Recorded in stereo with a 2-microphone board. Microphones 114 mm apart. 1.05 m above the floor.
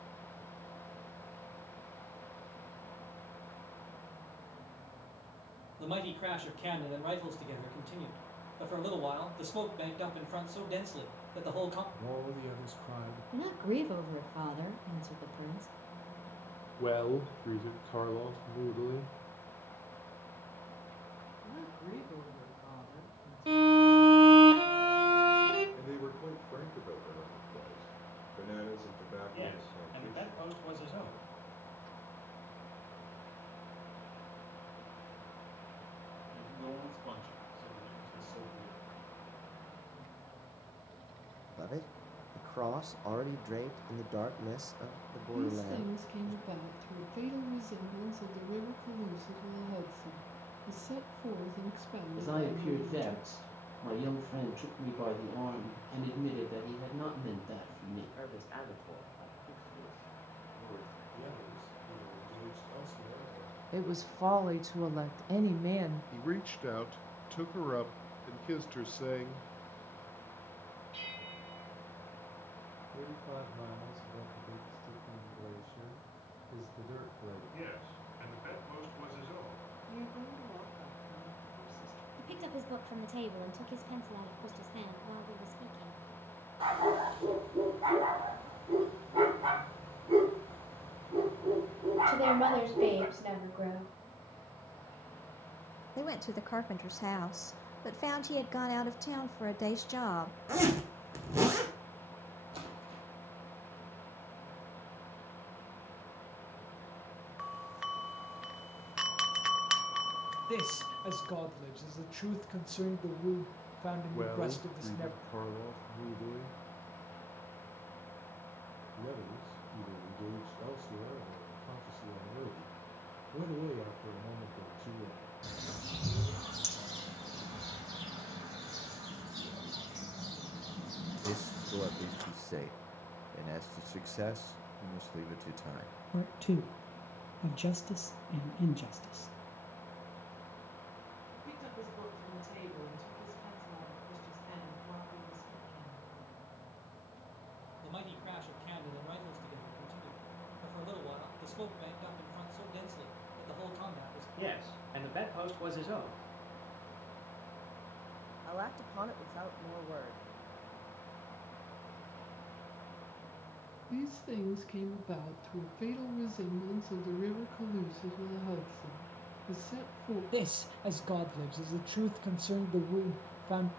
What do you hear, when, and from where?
5.8 s a man speaking: 70° right (ahead or behind), 2.5 m
11.9 s a man speaking: 55° right (ahead or behind), 1.0 m
13.3 s a woman speaking: 60° right (ahead or behind), 1.2 m
16.8 s a man speaking: 50° left (ahead or behind), 1.0 m
21.4 s a woman speaking: 20° left (ahead or behind), 2 m
23.5 s a violin: 55° right (ahead or behind), 0.7 m
25.8 s a man speaking: 5° left (ahead or behind), 1.3 m
29.3 s a man speaking: 55° left (ahead or behind), 1.8 m
36.3 s a man speaking: 55° right (ahead or behind), 3 m
41.6 s a man speaking: 30° right (ahead or behind), 0.5 m
45.3 s a woman speaking: 75° right (ahead or behind), 1.4 m
52.2 s a woman speaking: 25° right (ahead or behind), 1.7 m
58.2 s a woman speaking: 20° left (ahead or behind), 2.0 m
61.1 s a man speaking: 70° right (ahead or behind), 3.5 m
63.7 s a woman speaking: 30° right (ahead or behind), 0.6 m
66.1 s a man speaking: 10° left (ahead or behind), 0.6 m
70.9 s a bell: 70° right (ahead or behind), 3 m
72.9 s a man speaking: 35° right (ahead or behind), 1.1 m
77.5 s a man speaking: 15° right (ahead or behind), 4.5 m
79.9 s a woman speaking: 10° right (ahead or behind), 2 m
82.2 s a woman speaking: 65° right (ahead or behind), 1.1 m
86.6 s a dog barking: 50° right (ahead or behind), 1.5 m
92.1 s a woman speaking: 80° right, 4 m
96.0 s a woman speaking: 30° left (ahead or behind), 0.5 m
100.5 s a zipper: 25° right (ahead or behind), 1.5 m
102.5 s a splash: 55° right (ahead or behind), 2.0 m
107.4 s a doorbell: 5° right (ahead or behind), 0.5 m
110.5 s a man speaking: 5° left (ahead or behind), 1.5 m
114.1 s a man speaking: 25° left (ahead or behind), 0.7 m
119.0 s a man speaking: 60° right (ahead or behind), 1.0 m
125.4 s a bird: 30° right (ahead or behind), 3.5 m
131.2 s a man speaking: 25° right (ahead or behind), 0.6 m
136.1 s a man speaking: 65° left (ahead or behind), 0.6 m
141.3 s a woman speaking: 20° right (ahead or behind), 3.5 m
147.8 s a man speaking: 65° right (ahead or behind), 1.6 m
154.4 s a man speaking: 35° right (ahead or behind), 1.8 m
158.5 s a woman speaking: 30° right (ahead or behind), 0.8 m
163.9 s a woman speaking: 10° left (ahead or behind), 1.4 m
170.3 s a man speaking: 50° right (ahead or behind), 0.6 m